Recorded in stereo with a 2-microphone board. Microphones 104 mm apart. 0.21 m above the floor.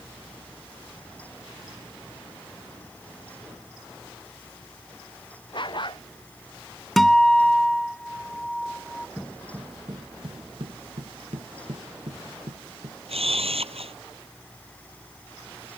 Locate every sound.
5.5 s a dog barking: 50° left (ahead or behind)
7.0 s a guitar: centre (ahead or behind)
9.2 s footsteps: 5° left (ahead or behind); by 13.0 s 85° right
13.1 s a camera shutter: 70° right (ahead or behind)